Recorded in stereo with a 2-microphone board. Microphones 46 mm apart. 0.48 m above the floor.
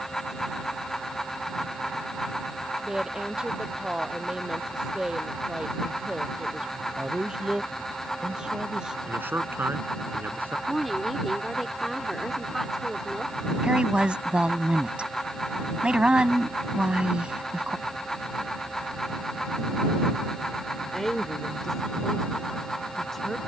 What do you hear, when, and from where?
2.8 s a woman speaking: 15° right (ahead or behind)
6.8 s a man speaking: 15° right (ahead or behind)
9.1 s a man speaking: 50° right (ahead or behind)
10.7 s a woman speaking: centre (ahead or behind)
13.6 s a woman speaking: 25° right (ahead or behind)
20.9 s a woman speaking: 5° left (ahead or behind)